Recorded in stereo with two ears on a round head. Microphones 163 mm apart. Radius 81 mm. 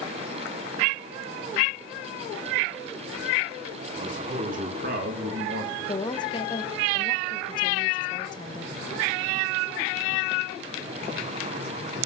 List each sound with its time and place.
3.9 s a man speaking: 40° right (ahead or behind), 4 m; by 5.7 s 70° right (ahead or behind), 3 m
5.8 s a woman speaking: 25° left (ahead or behind), 1.8 m